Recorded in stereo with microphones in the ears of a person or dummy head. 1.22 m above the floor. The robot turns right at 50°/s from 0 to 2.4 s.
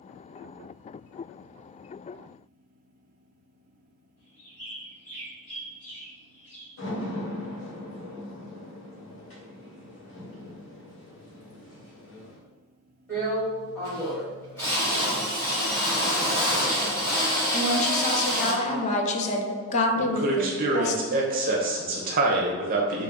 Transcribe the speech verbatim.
Drill on board. And when she saw Sir Gawain ride, she said, God be with you. Could experience excess and satiety without the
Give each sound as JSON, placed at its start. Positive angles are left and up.
{"t": 4.2, "sound": "a bird", "side_deg": 35, "distance_m": 1.5}
{"t": 6.8, "sound": "a door slam", "side_deg": 70, "distance_m": 1.3}
{"t": 13.1, "sound": "a drill", "side_deg": 15, "distance_m": 1.7}
{"t": 17.5, "sound": "a woman speaking", "side_deg": 35, "distance_m": 0.6}
{"t": 19.9, "sound": "a man speaking", "side_deg": -45, "distance_m": 0.8}